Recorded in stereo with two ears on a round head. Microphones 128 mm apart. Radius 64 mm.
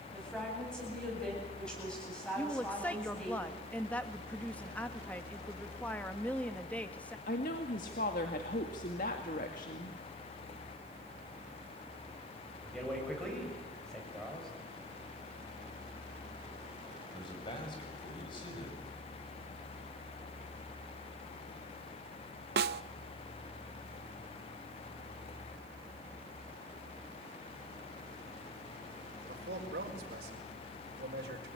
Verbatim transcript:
The fragments of the event which was to satisfy You will excite your blood, and that would produce an appetite it would require a million a day to set. I know his father had hopes in that direction. Get away quickly. Thank you, Charles. There's a basket for you to sit in. Rowan's blessing will measure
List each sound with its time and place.
0.1 s a woman speaking: 5° left (ahead or behind), 9.5 m
2.4 s a woman speaking: 10° left (ahead or behind), 1.5 m
7.3 s a woman speaking: 60° left (ahead or behind), 1.8 m
12.6 s a man speaking: 5° left (ahead or behind), 7.5 m
17.1 s a man speaking: 35° left (ahead or behind), 6.5 m
22.6 s a snare drum: 80° right, 0.6 m
29.3 s a man speaking: 80° right, 5 m